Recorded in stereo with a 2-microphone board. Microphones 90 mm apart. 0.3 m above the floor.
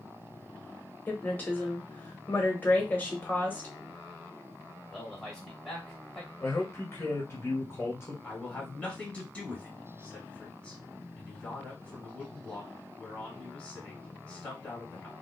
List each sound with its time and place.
1.1 s a woman speaking: 20° left (ahead or behind), 0.9 m
4.9 s a man speaking: 5° left (ahead or behind), 1.1 m
6.4 s a man speaking: 30° left (ahead or behind), 1.4 m
8.2 s a man speaking: 15° left (ahead or behind), 1.2 m